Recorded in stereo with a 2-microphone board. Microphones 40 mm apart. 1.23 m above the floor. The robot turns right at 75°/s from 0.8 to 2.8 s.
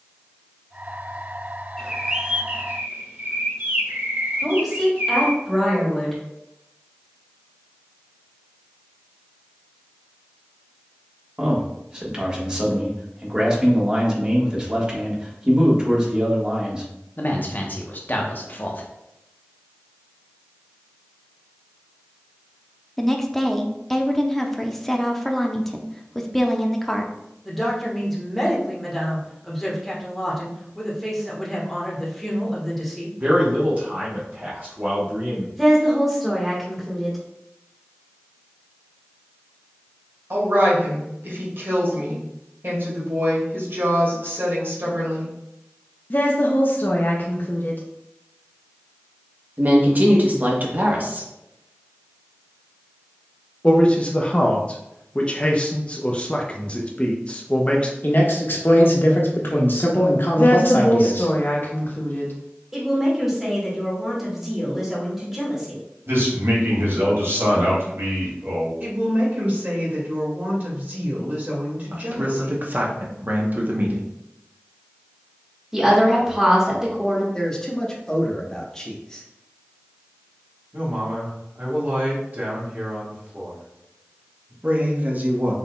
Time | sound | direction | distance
1.8 | a bird | straight behind | 1.0 m
4.4 | a woman speaking | 5° right (ahead or behind) | 2.5 m
11.4 | a man speaking | 20° right (ahead or behind) | 1.4 m
17.2 | a man speaking | 45° left (ahead or behind) | 1.0 m
23.0 | a woman speaking | 5° left (ahead or behind) | 0.6 m
27.4 | a woman speaking | centre (ahead or behind) | 1.4 m
33.2 | a man speaking | 35° right (ahead or behind) | 1.2 m
35.6 | a woman speaking | centre (ahead or behind) | 1.6 m
40.3 | a woman speaking | 65° right (ahead or behind) | 2 m
46.1 | a woman speaking | 50° left (ahead or behind) | 0.7 m
49.6 | a woman speaking | 45° right (ahead or behind) | 1.3 m
53.6 | a man speaking | 25° left (ahead or behind) | 0.7 m
58.0 | a man speaking | 55° left (ahead or behind) | 1.2 m
60.4 | a woman speaking | 50° left (ahead or behind) | 1.1 m
62.7 | a woman speaking | 10° right (ahead or behind) | 2.0 m
66.1 | a man speaking | 75° right (ahead or behind) | 2 m
68.8 | a woman speaking | 40° right (ahead or behind) | 2 m
71.9 | a man speaking | 45° right (ahead or behind) | 1.0 m
75.7 | a woman speaking | 10° right (ahead or behind) | 1.6 m
77.3 | a man speaking | 15° left (ahead or behind) | 1.1 m
80.7 | a man speaking | 45° right (ahead or behind) | 1.9 m
84.6 | a man speaking | 40° right (ahead or behind) | 1.2 m